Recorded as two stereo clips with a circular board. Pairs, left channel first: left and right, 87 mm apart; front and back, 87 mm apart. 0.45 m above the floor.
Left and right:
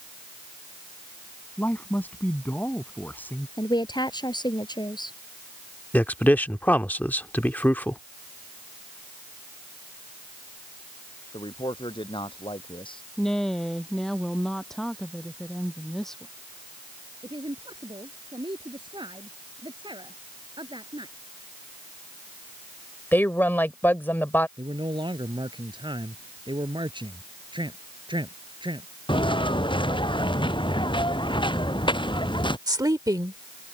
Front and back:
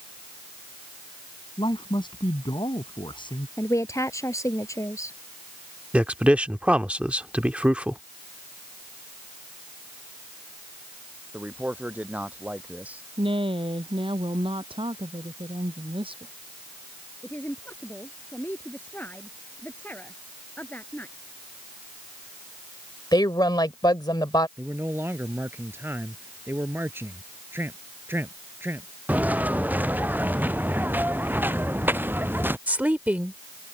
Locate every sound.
1.6 s a man speaking: 20° left
3.6 s a woman speaking: 55° left
5.9 s a man speaking: 125° left
11.3 s a man speaking: 105° left
13.2 s a woman speaking: 175° left
17.2 s a woman speaking: 70° right
23.1 s a woman speaking: 25° left
24.6 s a man speaking: 115° right
29.1 s footsteps: 110° left; by 32.6 s 115° left
32.7 s a woman speaking: 110° right